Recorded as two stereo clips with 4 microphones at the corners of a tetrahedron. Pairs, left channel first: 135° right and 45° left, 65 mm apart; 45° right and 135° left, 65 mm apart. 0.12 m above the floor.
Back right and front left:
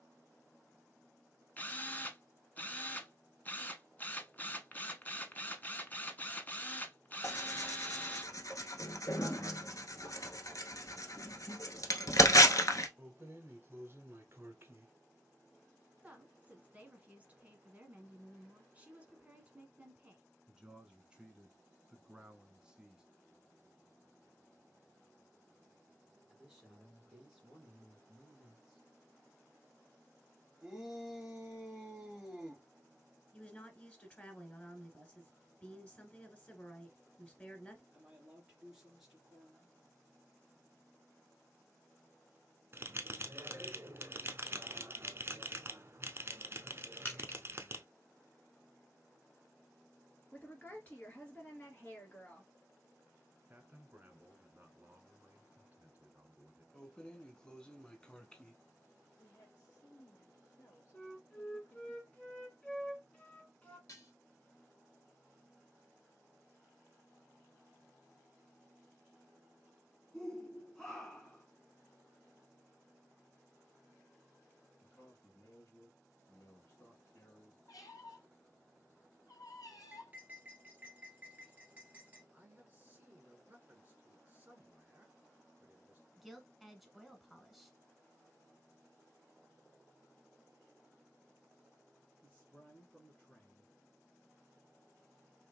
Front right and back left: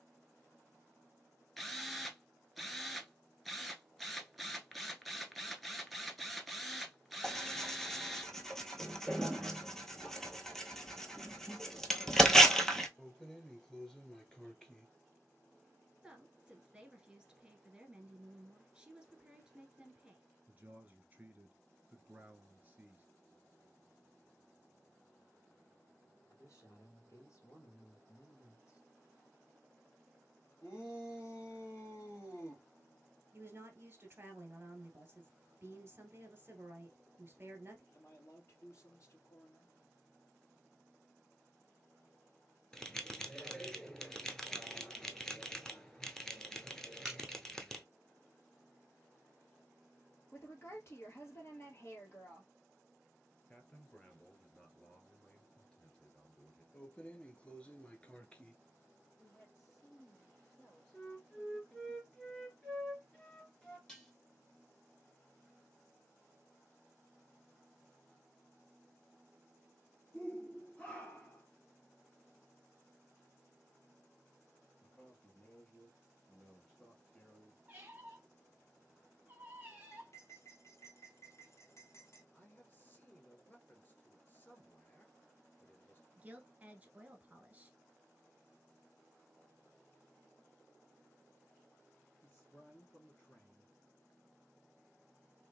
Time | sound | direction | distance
1.6 | a drill | 130° right | 0.8 m
7.2 | tearing paper | 125° right | 0.8 m
13.0 | keys jangling | 25° left | 1.0 m
16.0 | a woman speaking | 75° left | 1.2 m
20.5 | a man speaking | 105° left | 1.1 m
26.3 | a man speaking | 30° right | 2.5 m
30.6 | a shout | 35° right | 3 m
33.3 | a woman speaking | 170° left | 1.5 m
37.9 | a man speaking | 40° right | 2.5 m
42.7 | a bell | 30° left | 0.7 m
47.0 | crushing | 150° right | 1.2 m
50.3 | a woman speaking | 80° right | 2 m
53.5 | a man speaking | 10° left | 1.2 m
56.7 | keys jangling | 80° right | 0.8 m
59.2 | a woman speaking | 95° right | 2 m
60.9 | a flute | 100° right | 1.5 m
63.9 | dishes clattering | 125° right | 1.6 m
70.1 | a shout | 70° right | 1.1 m
74.8 | a man speaking | 100° right | 1.7 m
77.7 | a squeak | 160° right | 0.9 m
79.9 | cutlery clinking | 20° right | 1.3 m
82.3 | a man speaking | 5° right | 1.7 m
86.2 | a woman speaking | 135° left | 1.1 m
92.2 | a man speaking | 75° right | 1.7 m